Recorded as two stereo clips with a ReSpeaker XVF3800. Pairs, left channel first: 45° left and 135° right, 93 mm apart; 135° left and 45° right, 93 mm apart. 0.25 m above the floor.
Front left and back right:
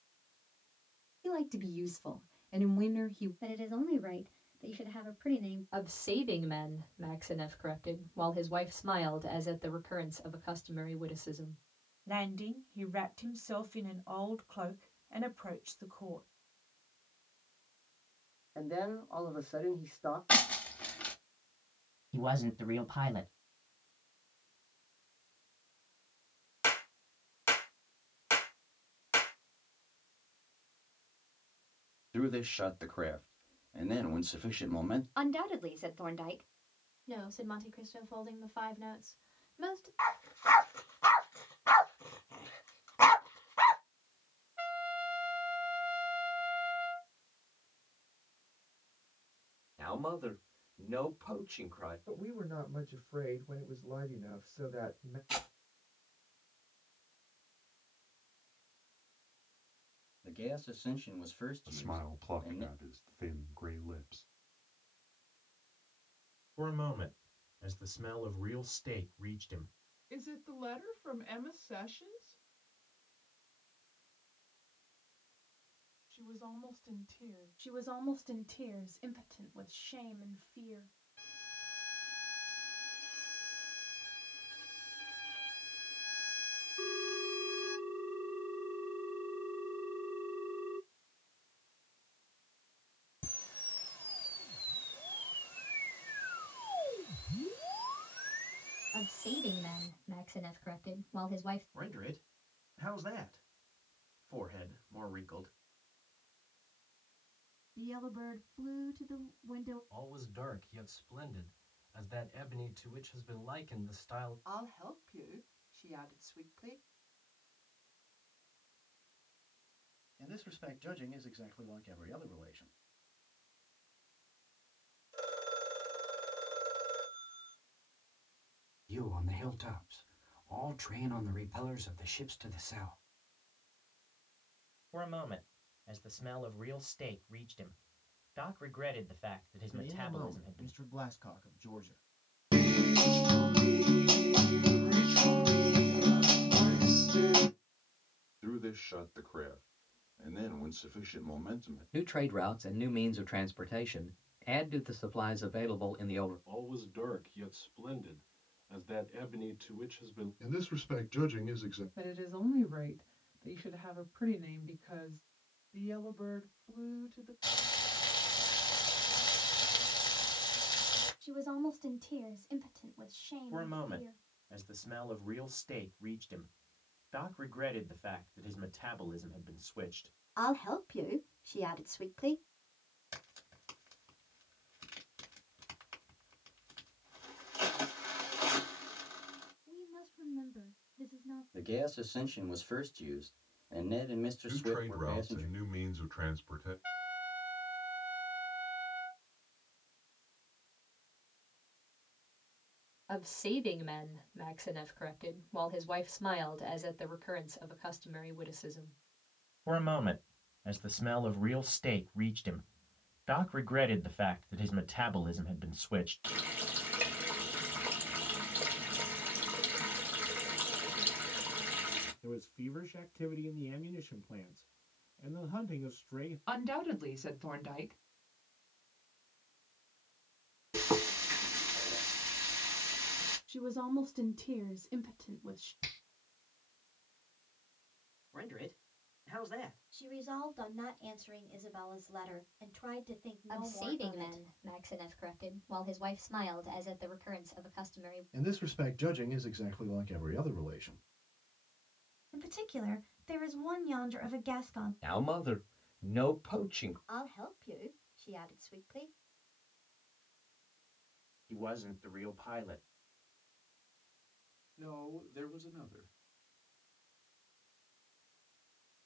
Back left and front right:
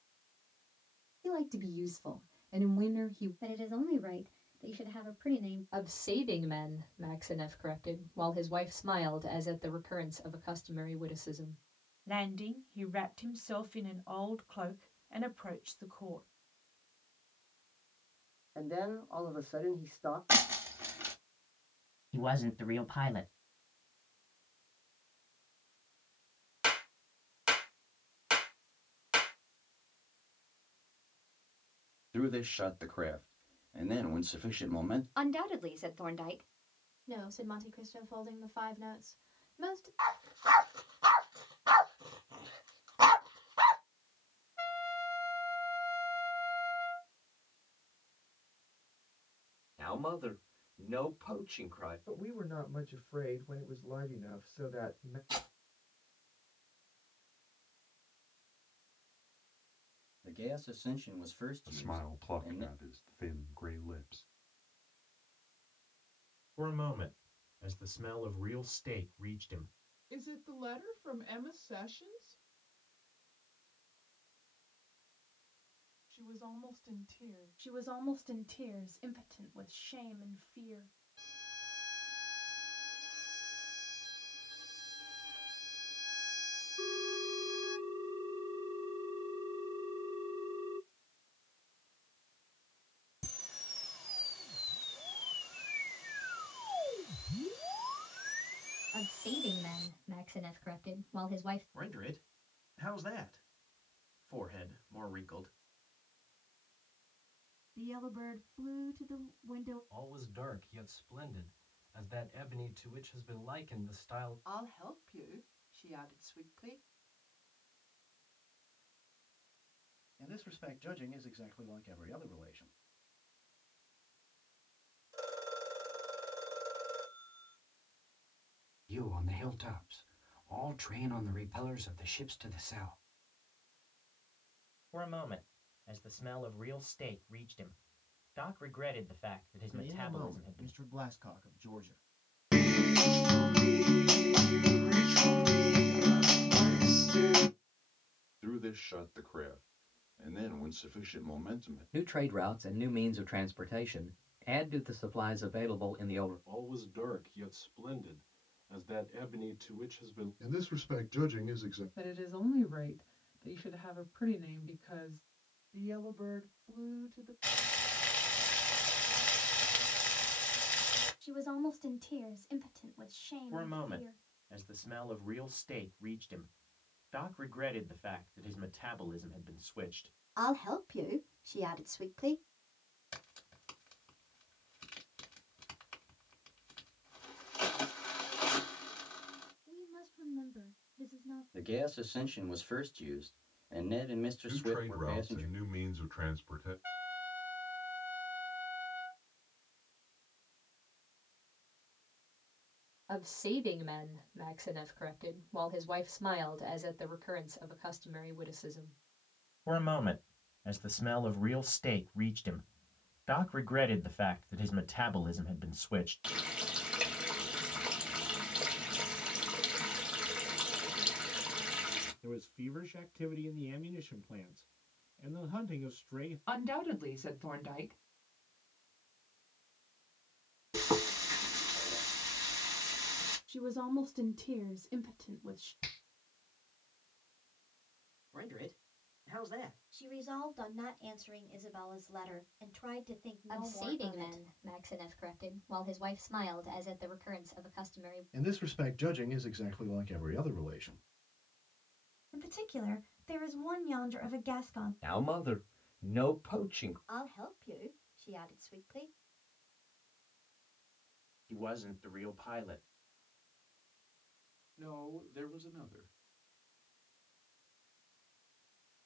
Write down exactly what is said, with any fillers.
He liked to be useful, and in winter he But it is only right that you should have a pretty name. Of saving men, Maxineff corrected, while his wife smiled as at the recurrence of a customary witticism. Landing, he wrapped himself in an old cloak and approached the court. And then, all of a sudden, he stopped. He wasn't the real pilot. Through this shot the craft, and then, when sufficient moment... Undoubtedly, said Thorndyke. No, said Monte Cristo, folding the five notes. Most... Now, Mother, no poaching cry. But we were not much afraid when it was light enough so that... The gas ascension was first used. A smile plucked at his thin, gray lips. For a moment, as the smell of real steak reached him. Is it the letter from Emma Sessions? She was almost in tears. She was almost in tears, impotent with shame and fear. Of saving men, Maxineff corrected, while his wife... Render it? How's that? Forehead more wrinkled. The yellow bird flew to the window. All was dark yet splendid, as that ebony to which has been likened the style... I'll help you, she added sweetly. In this respect, judging is exactly like every other relation. You on the hilltops, all train on the repellers of the ships to the south. For a moment, as the smell of real steak reached him, Doc regretted the fact that his metabolism had been... Mister Glasscock of Georgia. Through this shot the craft, and then when sufficient momentum... New trade routes and new means of transportation add to the supplies available in the older... All was dark yet splendid, as that ebony to which has been... In this respect, judging is exact... That it is only right that you should have a pretty name because the yellow bird flew to the... She was almost in tears, impotent with shame. For a moment, fear. As the smell of real steak reached him, Doc regretted the fact that his metabolism had been switched. I'll help you, she added sweetly. Remember, this is not... The gas ascension was first used, and Ned and Mister New Swift trade were routes passenger... and new means of transportation. Of saving men, Maxineff corrected, while his wife smiled as at the recurrence of a customary witticism. For a moment, as the smell of real steak reached him, Doc regretted the fact that his metabolism had been switched. There was feverish activity in the ammunition plants, and the hunting of stray... Undoubtedly, said Thorndyke. She was almost in tears, impotent with... Sh Render it? How's that? She resolved on not answering Isabella's letter, and tried to think no of more saving of men, Maxineff corrected, while his wife smiled as at the recurrence of a customary... In this respect, judging is exactly like every other relation. In particular, there is one yonder of a Gascon. Now, Mother, no poaching. I'll help you, she added sweetly. He wasn't the real pilot. No, there was another.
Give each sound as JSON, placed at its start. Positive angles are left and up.
{"t": 1.2, "sound": "a woman speaking", "azimuth_deg": -45, "distance_m": 1.6}
{"t": 3.4, "sound": "a woman speaking", "azimuth_deg": -70, "distance_m": 1.0}
{"t": 5.7, "sound": "a woman speaking", "azimuth_deg": -80, "distance_m": 2.0}
{"t": 12.1, "sound": "a woman speaking", "azimuth_deg": -115, "distance_m": 1.0}
{"t": 18.6, "sound": "a man speaking", "azimuth_deg": -75, "distance_m": 1.2}
{"t": 20.3, "sound": "breaking glass", "azimuth_deg": -15, "distance_m": 0.7}
{"t": 22.1, "sound": "a man speaking", "azimuth_deg": -160, "distance_m": 1.6}
{"t": 26.6, "sound": "a clap", "azimuth_deg": 20, "distance_m": 0.9}
{"t": 32.1, "sound": "a man speaking", "azimuth_deg": -85, "distance_m": 1.0}
{"t": 35.2, "sound": "a woman speaking", "azimuth_deg": -105, "distance_m": 1.0}
{"t": 37.1, "sound": "a woman speaking", "azimuth_deg": -60, "distance_m": 1.7}
{"t": 40.0, "sound": "a dog barking", "azimuth_deg": -15, "distance_m": 0.8}
{"t": 44.6, "sound": "a trumpet", "azimuth_deg": 165, "distance_m": 0.5}
{"t": 49.8, "sound": "a man speaking", "azimuth_deg": -110, "distance_m": 1.7}
{"t": 52.1, "sound": "a woman speaking", "azimuth_deg": -160, "distance_m": 1.6}
{"t": 55.3, "sound": "tearing paper", "azimuth_deg": -50, "distance_m": 2.0}
{"t": 60.2, "sound": "a man speaking", "azimuth_deg": -25, "distance_m": 1.6}
{"t": 61.7, "sound": "a man speaking", "azimuth_deg": -165, "distance_m": 1.2}
{"t": 66.6, "sound": "a man speaking", "azimuth_deg": -100, "distance_m": 2.0}
{"t": 70.1, "sound": "a woman speaking", "azimuth_deg": -60, "distance_m": 1.9}
{"t": 76.1, "sound": "a woman speaking", "azimuth_deg": -90, "distance_m": 2.5}
{"t": 77.6, "sound": "a woman speaking", "azimuth_deg": -90, "distance_m": 1.4}
{"t": 81.2, "sound": "a violin", "azimuth_deg": -25, "distance_m": 0.9}
{"t": 86.8, "sound": "a ringtone", "azimuth_deg": -70, "distance_m": 1.1}
{"t": 93.2, "sound": "a camera shutter", "azimuth_deg": 45, "distance_m": 1.2}
{"t": 98.9, "sound": "a woman speaking", "azimuth_deg": 10, "distance_m": 1.3}
{"t": 101.7, "sound": "a man speaking", "azimuth_deg": -135, "distance_m": 2.0}
{"t": 107.8, "sound": "a woman speaking", "azimuth_deg": -100, "distance_m": 2.5}
{"t": 109.9, "sound": "a man speaking", "azimuth_deg": -95, "distance_m": 2.5}
{"t": 114.5, "sound": "a woman speaking", "azimuth_deg": -110, "distance_m": 1.7}
{"t": 120.2, "sound": "a man speaking", "azimuth_deg": 175, "distance_m": 1.3}
{"t": 125.1, "sound": "a phone ringing", "azimuth_deg": -95, "distance_m": 2.0}
{"t": 128.9, "sound": "a man speaking", "azimuth_deg": -115, "distance_m": 1.9}
{"t": 134.9, "sound": "a man speaking", "azimuth_deg": 160, "distance_m": 1.0}
{"t": 139.7, "sound": "a man speaking", "azimuth_deg": 5, "distance_m": 1.2}
{"t": 142.5, "sound": "a guitar", "azimuth_deg": -130, "distance_m": 0.6}
{"t": 148.4, "sound": "a man speaking", "azimuth_deg": -115, "distance_m": 1.3}
{"t": 151.9, "sound": "a man speaking", "azimuth_deg": -20, "distance_m": 1.2}
{"t": 156.5, "sound": "a man speaking", "azimuth_deg": -65, "distance_m": 1.5}
{"t": 160.4, "sound": "a man speaking", "azimuth_deg": -40, "distance_m": 2.0}
{"t": 162.0, "sound": "a woman speaking", "azimuth_deg": -170, "distance_m": 1.3}
{"t": 165.7, "sound": "a woman speaking", "azimuth_deg": -45, "distance_m": 1.5}
{"t": 167.4, "sound": "frying", "azimuth_deg": 65, "distance_m": 0.8}
{"t": 171.2, "sound": "a woman speaking", "azimuth_deg": -135, "distance_m": 1.7}
{"t": 173.5, "sound": "a man speaking", "azimuth_deg": -105, "distance_m": 1.1}
{"t": 180.4, "sound": "a woman speaking", "azimuth_deg": -10, "distance_m": 1.2}
{"t": 183.1, "sound": "a crack", "azimuth_deg": -160, "distance_m": 1.8}
{"t": 189.7, "sound": "a woman speaking", "azimuth_deg": -65, "distance_m": 2.0}
{"t": 191.5, "sound": "a man speaking", "azimuth_deg": -120, "distance_m": 1.3}
{"t": 194.5, "sound": "a man speaking", "azimuth_deg": -95, "distance_m": 2.0}
{"t": 196.8, "sound": "a trumpet", "azimuth_deg": -80, "distance_m": 0.6}
{"t": 203.1, "sound": "a woman speaking", "azimuth_deg": -35, "distance_m": 1.6}
{"t": 209.7, "sound": "a man speaking", "azimuth_deg": 165, "distance_m": 1.0}
{"t": 216.2, "sound": "a running tap", "azimuth_deg": -110, "distance_m": 0.7}
{"t": 222.2, "sound": "a man speaking", "azimuth_deg": 20, "distance_m": 1.3}
{"t": 226.5, "sound": "a woman speaking", "azimuth_deg": 130, "distance_m": 1.4}
{"t": 230.7, "sound": "frying", "azimuth_deg": -85, "distance_m": 1.4}
{"t": 233.5, "sound": "a woman speaking", "azimuth_deg": -85, "distance_m": 1.7}
{"t": 235.8, "sound": "a finger snap", "azimuth_deg": -150, "distance_m": 1.7}
{"t": 238.3, "sound": "a man speaking", "azimuth_deg": -55, "distance_m": 1.8}
{"t": 239.9, "sound": "a woman speaking", "azimuth_deg": -100, "distance_m": 1.5}
{"t": 243.5, "sound": "a woman speaking", "azimuth_deg": -90, "distance_m": 2.5}
{"t": 248.3, "sound": "a man speaking", "azimuth_deg": -135, "distance_m": 1.8}
{"t": 252.3, "sound": "a woman speaking", "azimuth_deg": 155, "distance_m": 1.3}
{"t": 255.0, "sound": "a man speaking", "azimuth_deg": 110, "distance_m": 0.9}
{"t": 257.1, "sound": "a woman speaking", "azimuth_deg": 95, "distance_m": 1.0}
{"t": 261.5, "sound": "a man speaking", "azimuth_deg": -130, "distance_m": 1.6}
{"t": 264.8, "sound": "a man speaking", "azimuth_deg": -110, "distance_m": 1.8}